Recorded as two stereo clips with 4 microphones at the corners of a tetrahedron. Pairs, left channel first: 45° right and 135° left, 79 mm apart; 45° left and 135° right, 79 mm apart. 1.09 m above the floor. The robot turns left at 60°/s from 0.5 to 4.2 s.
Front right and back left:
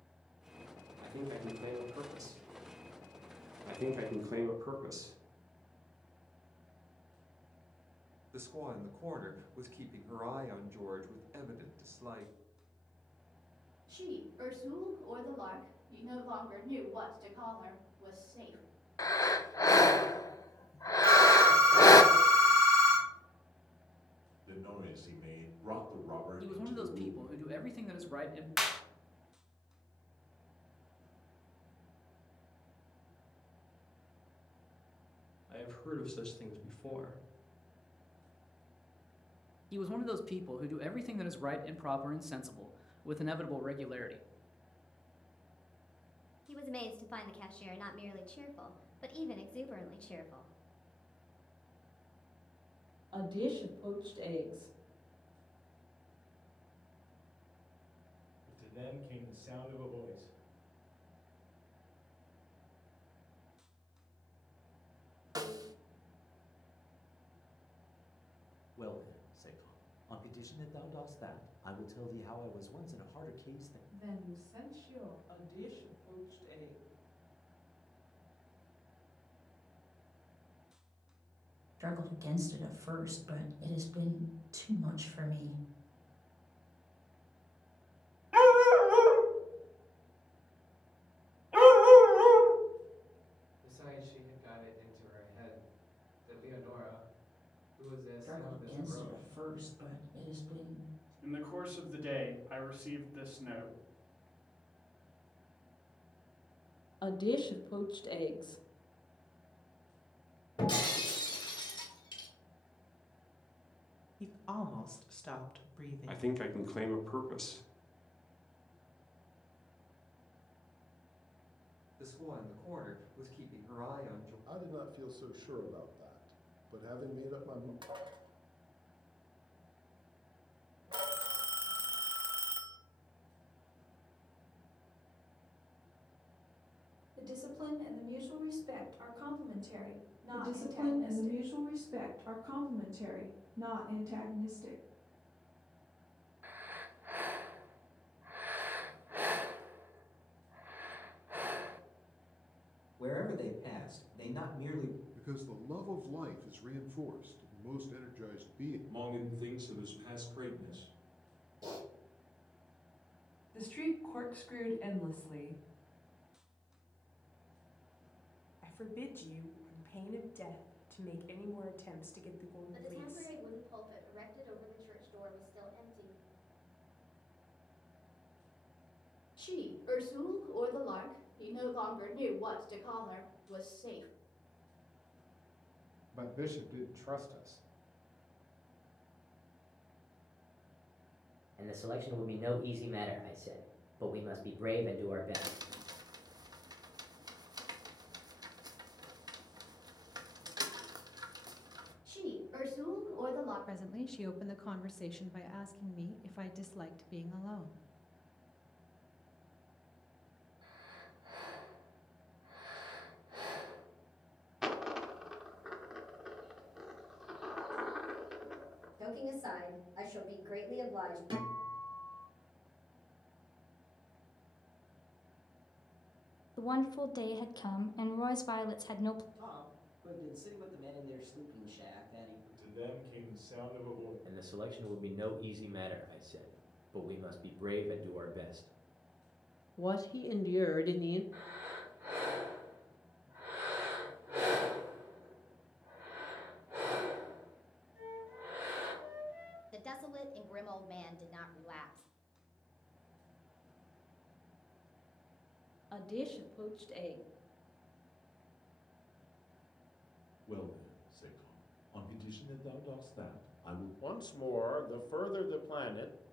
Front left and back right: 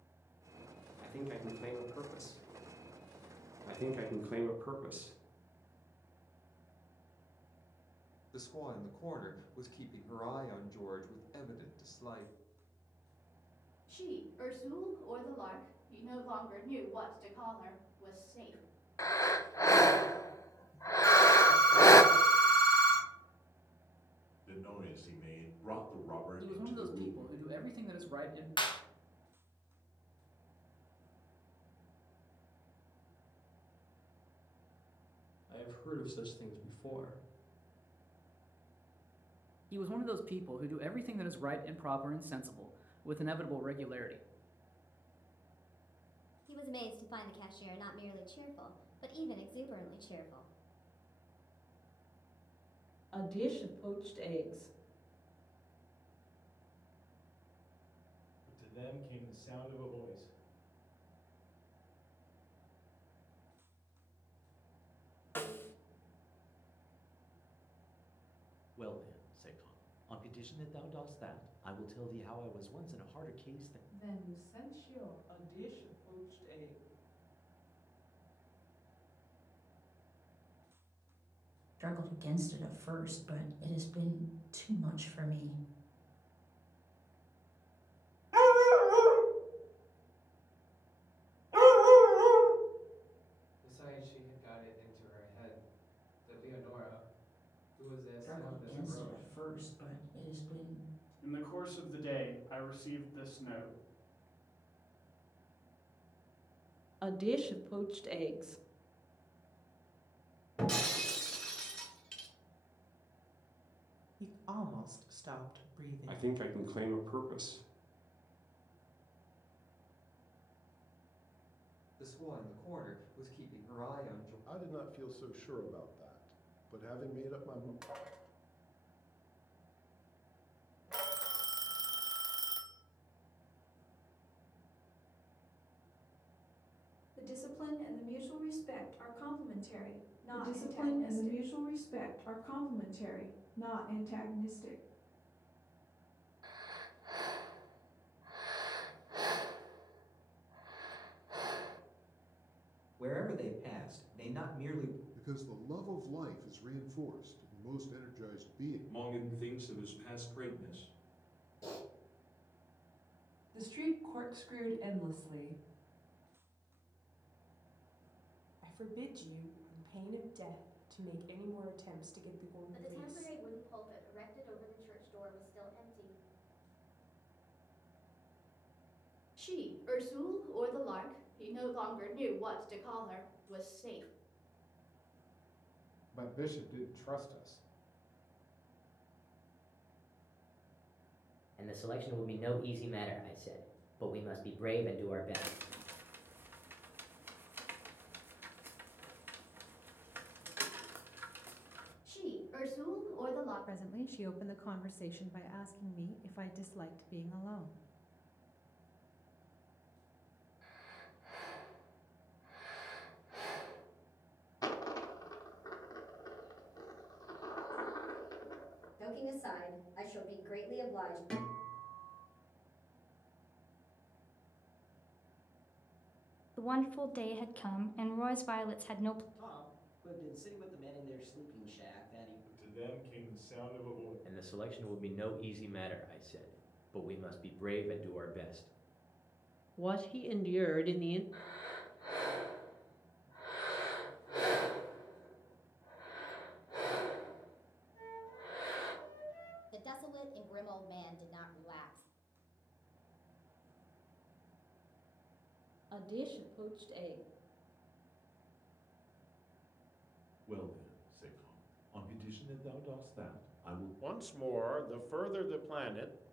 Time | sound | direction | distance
1.0 | a man speaking | 165° left | 1.7 m
3.7 | a man speaking | 165° right | 1.0 m
8.3 | a woman speaking | 75° left | 1.1 m
13.9 | a woman speaking | 100° left | 4 m
19.0 | breathing | straight ahead | 0.5 m
21.0 | a phone ringing | 75° left | 2 m
24.5 | a man speaking | 105° left | 3 m
26.4 | a man speaking | 140° right | 1.3 m
28.6 | a clap | 50° left | 0.8 m
35.5 | a man speaking | 35° left | 1.4 m
39.7 | a man speaking | 150° right | 0.6 m
46.5 | a woman speaking | 30° left | 1.1 m
53.1 | a woman speaking | 125° left | 3 m
58.5 | a man speaking | 70° left | 3.5 m
65.3 | a snare drum | 105° left | 0.5 m
68.8 | a man speaking | 25° right | 0.9 m
73.9 | a woman speaking | 95° left | 2.5 m
75.3 | a woman speaking | 5° right | 1.9 m
81.8 | a woman speaking | 175° left | 1.5 m
88.3 | a dog barking | 155° right | 1.3 m
93.6 | a man speaking | 95° left | 3.5 m
98.2 | a woman speaking | 100° left | 1.9 m
101.2 | a man speaking | 70° left | 2.5 m
107.0 | a woman speaking | 55° right | 0.8 m
110.6 | breaking glass | 35° right | 2.5 m
114.2 | a woman speaking | 125° right | 1.1 m
116.1 | a man speaking | 130° right | 1.1 m
122.0 | a woman speaking | 85° left | 1.6 m
124.5 | a man speaking | 120° left | 0.9 m
127.8 | dishes clattering | 145° left | 0.7 m
130.9 | a phone ringing | 170° right | 0.7 m
137.2 | a woman speaking | 100° left | 3.5 m
140.3 | a woman speaking | 95° left | 1.5 m
146.4 | breathing | 160° right | 0.5 m
153.0 | a man speaking | 60° right | 2 m
155.2 | a man speaking | 160° right | 0.6 m
158.9 | a man speaking | 110° left | 2.5 m
161.6 | typing on a keyboard | 95° left | 4 m
163.5 | a woman speaking | 120° right | 2 m
168.6 | a woman speaking | 110° right | 1.3 m
172.7 | a woman speaking | 110° left | 3 m
179.4 | a woman speaking | 45° right | 2.5 m
186.1 | a man speaking | 85° left | 1.6 m
191.6 | a man speaking | 105° left | 0.9 m
195.3 | a crack | 165° left | 0.6 m
202.1 | a woman speaking | 95° left | 3.5 m
203.7 | a woman speaking | 35° left | 0.6 m
210.6 | breathing | 135° left | 2.5 m
214.6 | a dropped coin | 50° left | 0.9 m
219.0 | a woman speaking | 95° left | 4 m
221.3 | a guitar | 125° left | 3.5 m
226.6 | a woman speaking | 25° right | 0.6 m
229.3 | a man speaking | 120° left | 3.5 m
232.4 | a man speaking | 110° left | 3.5 m
234.2 | a man speaking | 120° left | 0.7 m
239.8 | a woman speaking | 30° right | 0.7 m
241.3 | breathing | 75° left | 3.5 m
247.9 | a flute | 65° left | 3.5 m
249.7 | a woman speaking | 30° left | 1.0 m
255.9 | a woman speaking | 130° right | 1.3 m
260.5 | a man speaking | 70° right | 1.6 m
264.0 | a man speaking | 45° right | 0.8 m